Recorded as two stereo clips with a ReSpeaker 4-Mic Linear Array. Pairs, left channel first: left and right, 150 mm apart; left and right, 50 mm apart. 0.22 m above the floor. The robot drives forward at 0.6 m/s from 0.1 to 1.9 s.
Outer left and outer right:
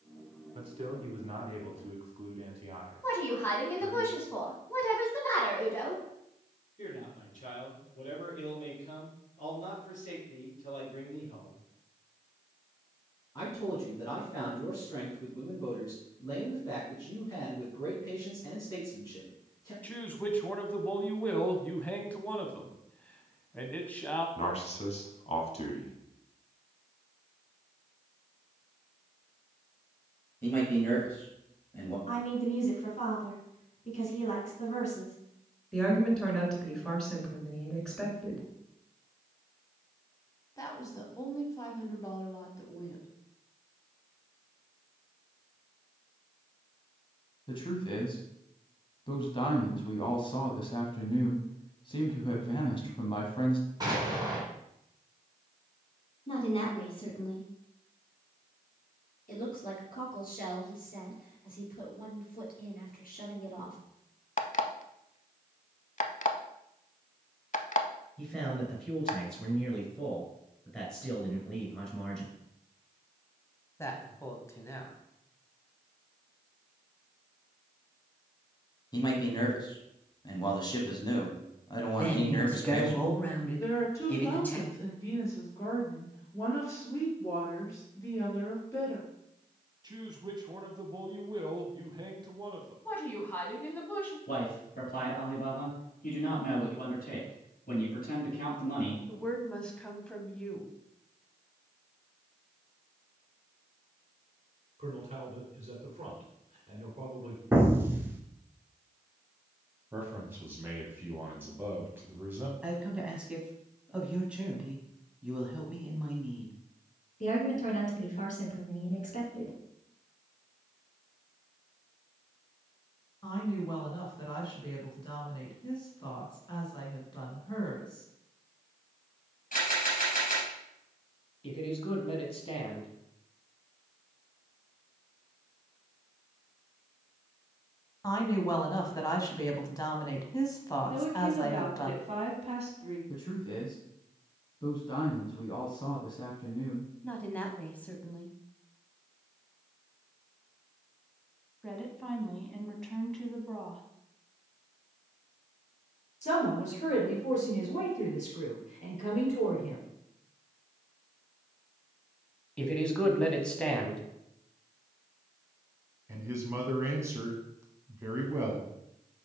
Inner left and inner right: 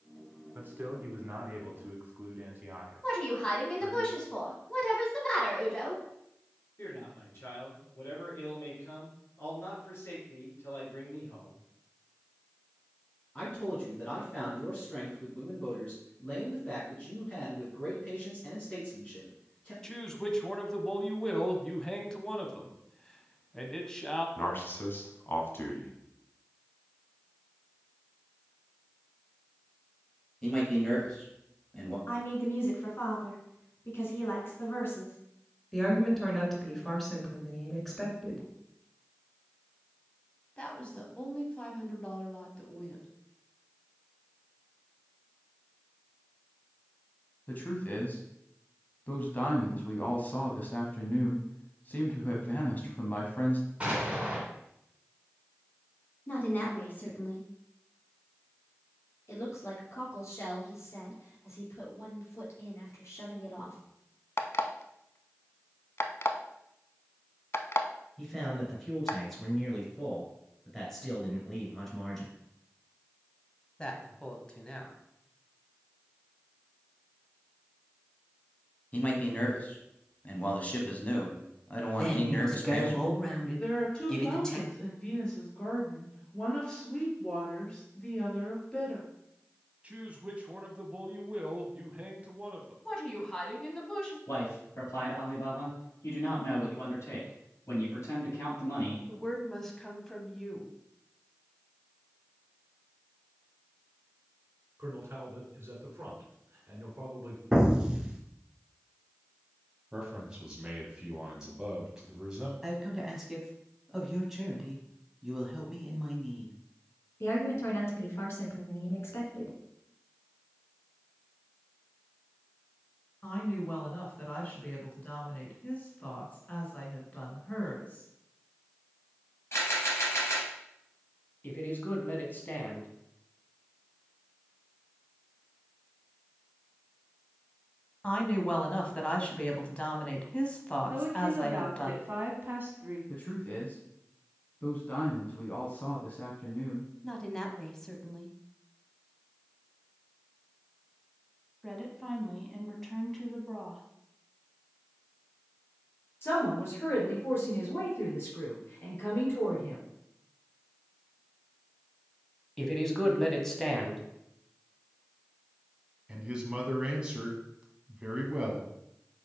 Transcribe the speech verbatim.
But still he was not able to exclude Antiochus. What are you hiding in the bushes for? Whatever's the matter, Udo? Fear not, my child. Whatever ill may come, I'll not forsake thee till I bring thee home. I told you that I found your strength with women voters lay in the fact that you had, with great patience and statesmanship, kept... Choose which horn of the bull you will, you hang to one of them, and it shall... Narcissus, off duty. He might be nervous. And what? I made the music for Father, because he likes the verses. The argument turned out to be far simpler than he had expected. That was the only five hundred dollar lot that went. The truth is, those diamonds we all saw this afternoon seem to have vanished from my friend's... Not in that way, certainly. It looks like a cockle shell, he said, as he put one foot in after shoving it off. He found that the fuel tanks were nearly full, but that still didn't leave much margin. That could hold to now. He might be nervous, and while the ship is new, I don't want then any nervous go all round it. There are two fountains in Venus's garden, one of sweet waters, the other of bitter. Choose which horn of the bull you will, you hang to one of them. What are you hiding in the bush? Wife, replied Ali Baba, you do not know what you undertake. When you pretend to count the money... The word must come from you. Colonel Talbot is at the front, and you'll probably... Reference was made a few lines above to the resemblance. I've come to ask if, of your charity, you will help me in my need. The argument turned out to be far simpler than he had expected. I knew well enough that I should be able to dominate his thoughts as I have done hers. If it is good, let it stand. I knew well enough that I should be able to dominate his thoughts so as I have done. At five past three. The truth is, those diamonds we all saw this afternoon... Not in that way, certainly. Read it finally and returned to the broth. Someone was hurriedly forcing his way through the screw and coming toward him. If it is good, let it stand. And his mother answered, very well.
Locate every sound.
0.6 s a man speaking: 40° right (ahead or behind), 1.8 m
3.0 s a woman speaking: 15° left (ahead or behind), 1.8 m
6.8 s a man speaking: 55° left (ahead or behind), 3.5 m
13.3 s a man speaking: 25° left (ahead or behind), 2 m
19.8 s a man speaking: 10° left (ahead or behind), 1.0 m
24.4 s a man speaking: 45° left (ahead or behind), 1.4 m
30.4 s a man speaking: 15° left (ahead or behind), 3.5 m
32.1 s a woman speaking: 50° left (ahead or behind), 2.5 m
35.7 s a woman speaking: 5° left (ahead or behind), 2.5 m
40.6 s a woman speaking: 25° left (ahead or behind), 1.5 m
47.5 s a man speaking: 35° left (ahead or behind), 1.4 m
53.8 s an explosion: 25° right (ahead or behind), 2.5 m
56.3 s a woman speaking: 35° left (ahead or behind), 2.5 m
59.3 s a woman speaking: 75° left (ahead or behind), 3 m
64.4 s an alarm clock: 55° left (ahead or behind), 0.6 m
68.2 s a man speaking: 5° left (ahead or behind), 3 m
73.8 s a man speaking: 20° left (ahead or behind), 1.2 m
78.9 s a man speaking: 30° left (ahead or behind), 1.5 m
82.0 s a man speaking: 10° left (ahead or behind), 1.4 m
83.6 s a woman speaking: 20° left (ahead or behind), 3 m
89.8 s a man speaking: 30° right (ahead or behind), 1.3 m
92.8 s a woman speaking: 10° left (ahead or behind), 1.2 m
94.3 s a man speaking: 70° left (ahead or behind), 4 m
99.1 s a woman speaking: 5° left (ahead or behind), 1.1 m
104.8 s a man speaking: 50° right (ahead or behind), 2.5 m
107.5 s an explosion: 15° right (ahead or behind), 1.0 m
109.9 s a man speaking: 15° right (ahead or behind), 1.3 m
112.6 s a man speaking: 5° right (ahead or behind), 1.8 m
117.2 s a woman speaking: 60° left (ahead or behind), 2 m
123.2 s a woman speaking: 30° left (ahead or behind), 2.5 m
129.5 s a camera shutter: 60° left (ahead or behind), 3.5 m
131.4 s a man speaking: 40° left (ahead or behind), 1.5 m
138.0 s a woman speaking: 25° left (ahead or behind), 1.1 m
140.9 s a woman speaking: 45° right (ahead or behind), 1.6 m
143.1 s a man speaking: 30° left (ahead or behind), 1.5 m
147.0 s a woman speaking: 10° left (ahead or behind), 1.0 m
151.6 s a woman speaking: 5° left (ahead or behind), 1.4 m
156.2 s a woman speaking: 50° left (ahead or behind), 3.5 m
162.6 s a man speaking: 5° left (ahead or behind), 1.2 m
166.1 s a man speaking: 20° right (ahead or behind), 1.3 m